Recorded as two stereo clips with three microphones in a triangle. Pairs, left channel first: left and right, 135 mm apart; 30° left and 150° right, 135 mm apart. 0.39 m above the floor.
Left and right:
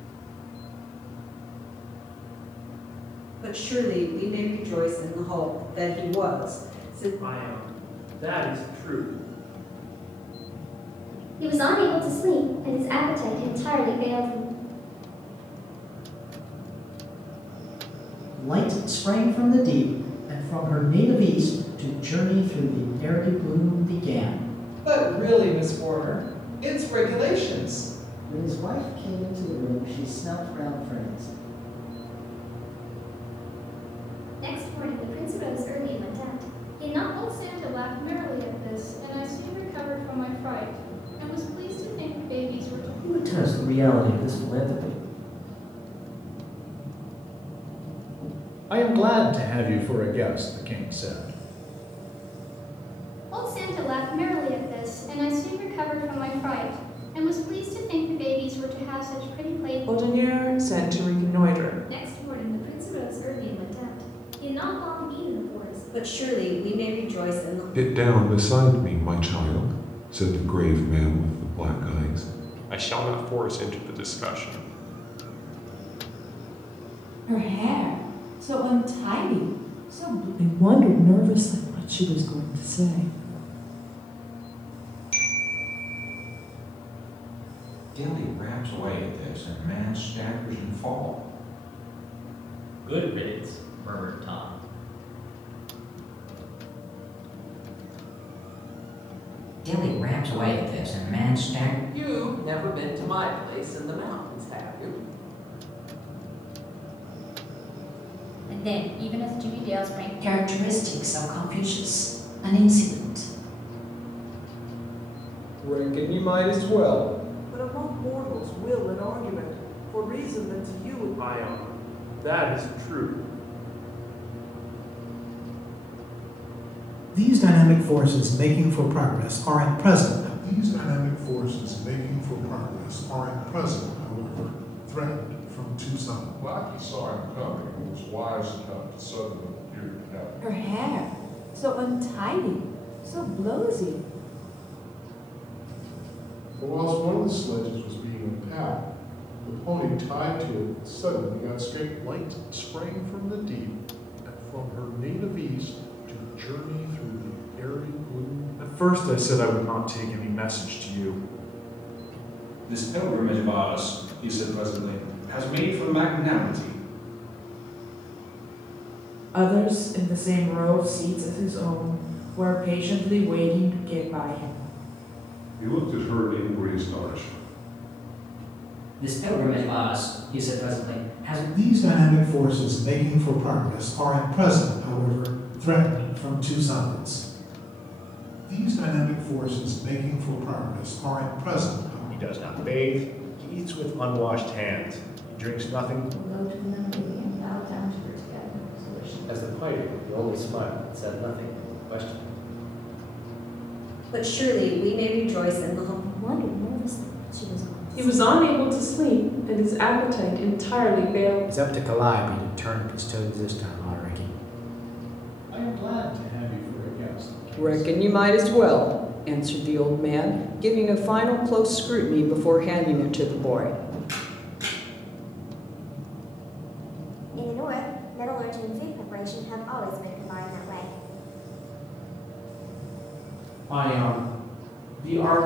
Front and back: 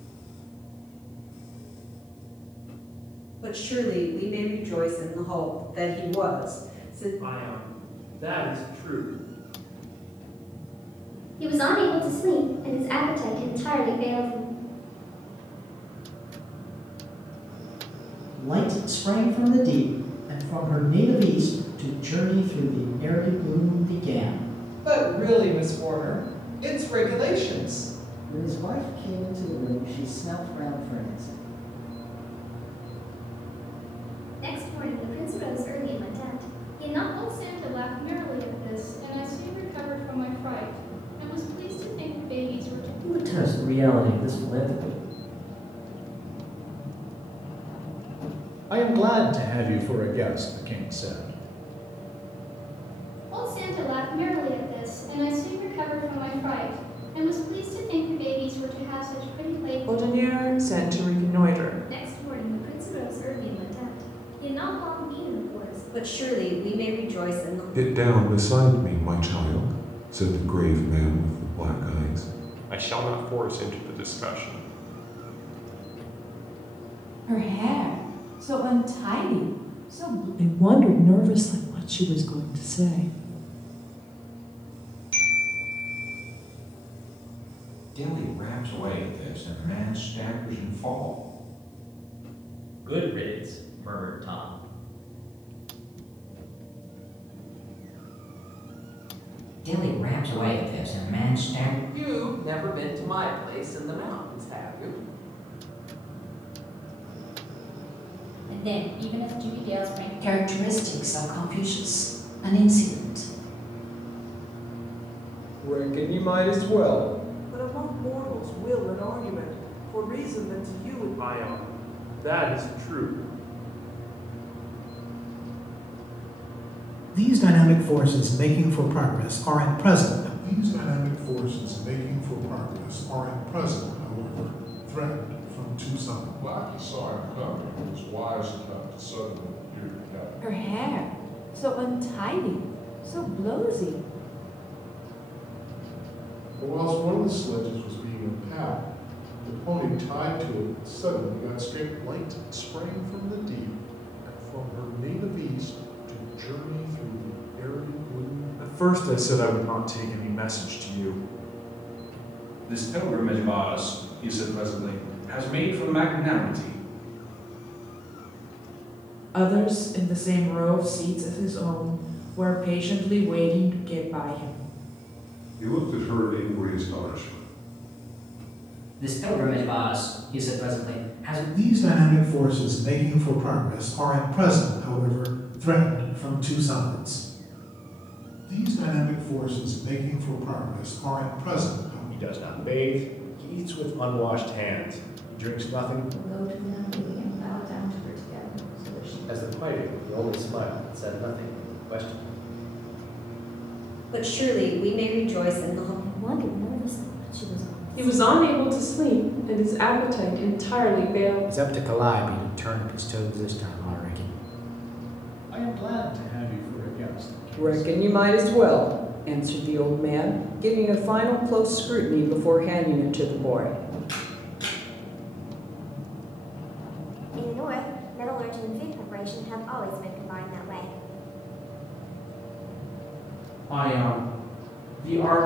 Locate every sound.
3.4 s a woman speaking: 5° right, 2.0 m; by 7.1 s 65° right, 4.5 m
7.2 s a man speaking: 115° right, 1.3 m
11.4 s a woman speaking: 40° right, 1.4 m
18.4 s a man speaking: 150° left, 2.5 m
24.8 s a woman speaking: 105° right, 2.5 m
28.3 s a man speaking: 5° right, 2.5 m
34.4 s a woman speaking: 40° right, 2.5 m
37.1 s a woman speaking: 130° right, 1.9 m
43.0 s a man speaking: 150° left, 2 m
48.7 s a man speaking: 145° right, 1.0 m
53.3 s a woman speaking: straight behind, 2.5 m
59.9 s a woman speaking: 110° right, 0.9 m
61.9 s a woman speaking: 75° left, 1.8 m
65.9 s a woman speaking: 70° left, 1.5 m
67.8 s a man speaking: 155° right, 0.9 m
72.7 s a man speaking: straight behind, 0.8 m
77.3 s a woman speaking: 90° right, 2 m
80.4 s a woman speaking: 50° right, 0.8 m
85.1 s a chime: 70° left, 1.7 m
88.0 s a man speaking: 60° left, 2.5 m
92.8 s a man speaking: 105° right, 1.7 m
99.7 s a man speaking: straight ahead, 3 m
101.9 s a woman speaking: 110° right, 1.4 m
108.5 s a woman speaking: 175° right, 1.8 m
110.2 s a woman speaking: 35° right, 3 m
115.6 s a woman speaking: 70° left, 1.0 m
117.5 s a woman speaking: 50° left, 0.8 m
121.2 s a man speaking: 115° right, 0.9 m
127.1 s a man speaking: 35° right, 1.1 m
130.4 s a man speaking: 145° left, 1.7 m
136.4 s a man speaking: 155° right, 2 m
140.4 s a woman speaking: 35° right, 1.0 m
146.6 s a man speaking: 115° right, 2.0 m
151.9 s a man speaking: 150° right, 0.8 m
158.6 s a man speaking: 30° left, 1.0 m
162.7 s a man speaking: 75° right, 3 m
169.3 s a woman speaking: 45° right, 1.2 m
175.6 s a man speaking: 75° left, 2.5 m
179.0 s a man speaking: 60° right, 2 m
181.5 s a man speaking: 75° right, 2.5 m
188.5 s a man speaking: 20° right, 3 m
192.1 s a man speaking: 10° left, 1.1 m
196.1 s a woman speaking: 65° right, 2 m
199.3 s a man speaking: 110° right, 1.5 m
204.1 s a woman speaking: 40° left, 1.4 m
206.0 s a woman speaking: 85° left, 0.9 m
208.0 s a woman speaking: 55° left, 1.1 m
211.5 s a man speaking: 120° right, 0.8 m
215.5 s a man speaking: 55° right, 3 m
217.6 s a woman speaking: 175° left, 0.8 m
224.1 s a camera shutter: 25° right, 2 m
227.4 s a woman speaking: 90° left, 0.9 m
233.7 s a man speaking: 30° right, 1.9 m